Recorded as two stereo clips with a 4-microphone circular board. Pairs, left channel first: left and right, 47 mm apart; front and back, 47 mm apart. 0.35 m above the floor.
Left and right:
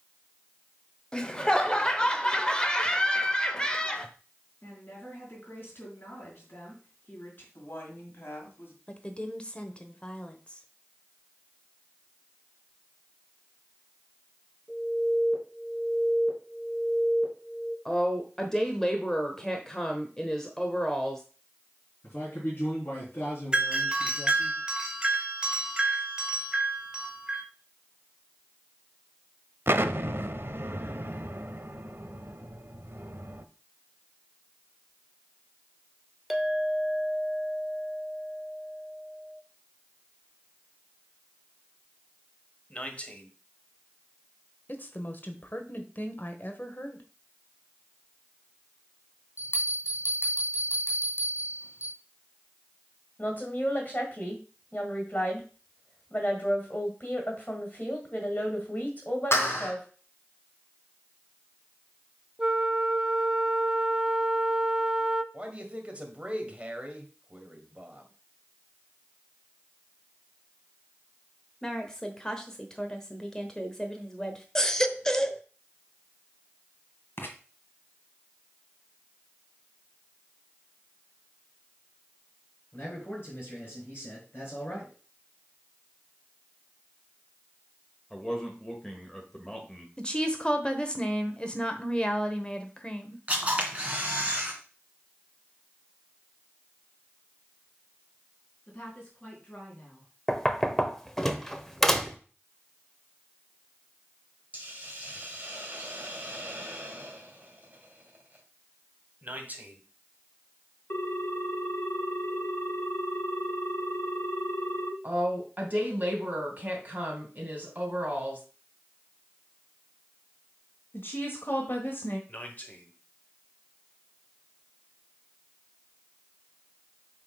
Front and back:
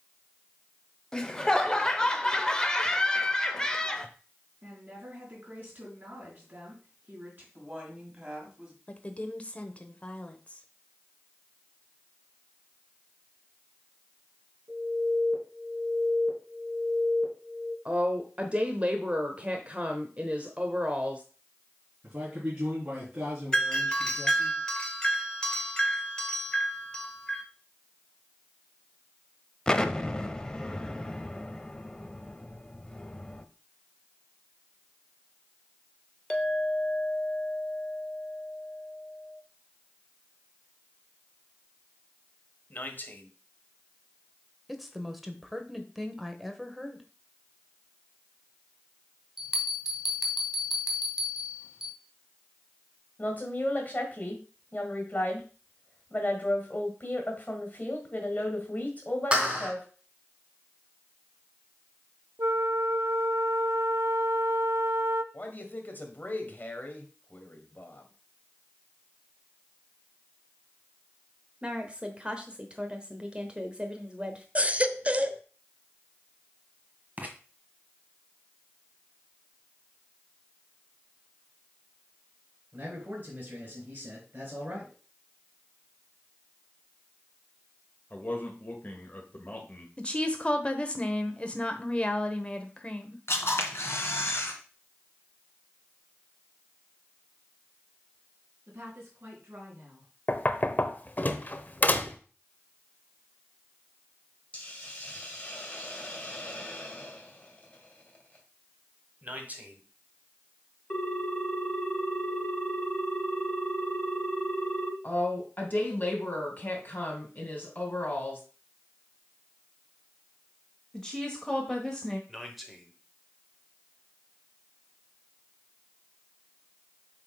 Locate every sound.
1.1 s laughter: 50° left, 0.9 m
4.6 s a woman speaking: 140° left, 4 m
7.5 s a woman speaking: 110° left, 2 m
8.9 s a woman speaking: 40° left, 1.0 m
14.7 s an alarm: 160° left, 2.5 m
17.9 s a woman speaking: 160° left, 1.0 m
22.0 s a man speaking: 135° left, 3 m
23.5 s a doorbell: 50° right, 1.6 m
29.7 s an explosion: 75° right, 0.6 m
36.3 s a clink: 5° right, 0.8 m
42.7 s a man speaking: 35° left, 1.3 m
44.7 s a woman speaking: 95° left, 1.1 m
49.4 s a bell: 105° left, 2.5 m
53.2 s a woman speaking: 45° left, 1.8 m
59.3 s a clap: 115° left, 3.5 m
62.4 s a flute: 165° right, 0.5 m
65.3 s a man speaking: 35° right, 1.6 m
71.6 s a woman speaking: 150° left, 1.0 m
74.5 s a baby crying: 160° left, 0.6 m
77.2 s writing: 125° left, 1.4 m
82.7 s a man speaking: 130° left, 4.5 m
88.1 s a man speaking: 20° left, 1.6 m
90.0 s a woman speaking: 40° left, 1.1 m
93.3 s a camera shutter: 30° right, 2 m
98.7 s a woman speaking: 150° left, 4 m
100.3 s knocking: 15° left, 0.8 m
104.5 s a hiss: 55° right, 1.9 m
109.2 s a man speaking: 130° right, 1.8 m
110.9 s a ringtone: 60° left, 1.6 m
115.0 s a woman speaking: 45° right, 3 m
120.9 s a woman speaking: 80° left, 1.4 m
122.3 s a man speaking: 95° left, 1.1 m